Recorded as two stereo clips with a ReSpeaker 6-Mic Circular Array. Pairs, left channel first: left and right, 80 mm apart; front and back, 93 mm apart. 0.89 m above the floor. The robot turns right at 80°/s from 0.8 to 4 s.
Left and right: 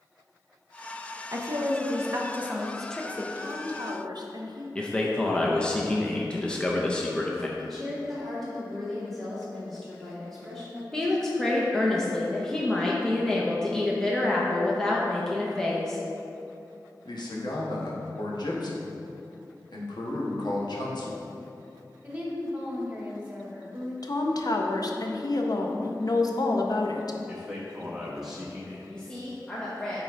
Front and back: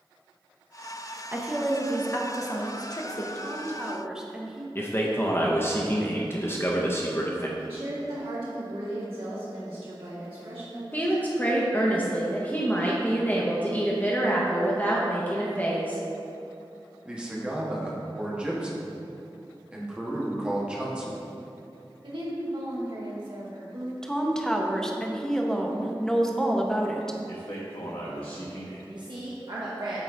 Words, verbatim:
I feel as if he's up to some of his tricks at Twin Towers, and he... If they thought I was seeking aid to discover the secret of things. Cheered the heart of the worthy and zealous minister by an expression of... Felix prayed earnestly that he might be enabled to eat a bitter apple without making a face. The Sagana, or gypsy, in Peru called Chunsu. An involuntary observer who... Tom Towers, and he alone, knows all about it. If they thought I was seeking aid. You see, I'm a friend.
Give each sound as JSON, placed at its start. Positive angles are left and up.
{"t": 1.3, "sound": "a woman speaking", "azimuth_deg": -120, "distance_m": 0.9}
{"t": 3.4, "sound": "a woman speaking", "azimuth_deg": -150, "distance_m": 0.9}
{"t": 4.8, "sound": "a man speaking", "azimuth_deg": 25, "distance_m": 0.6}
{"t": 7.6, "sound": "a woman speaking", "azimuth_deg": 175, "distance_m": 1.8}
{"t": 10.9, "sound": "a woman speaking", "azimuth_deg": 20, "distance_m": 0.7}
{"t": 17.1, "sound": "a man speaking", "azimuth_deg": 100, "distance_m": 1.2}
{"t": 22.0, "sound": "a woman speaking", "azimuth_deg": -160, "distance_m": 1.7}
{"t": 24.0, "sound": "a woman speaking", "azimuth_deg": 85, "distance_m": 0.7}
{"t": 27.3, "sound": "a man speaking", "azimuth_deg": -10, "distance_m": 0.8}
{"t": 28.9, "sound": "a woman speaking", "azimuth_deg": 165, "distance_m": 0.9}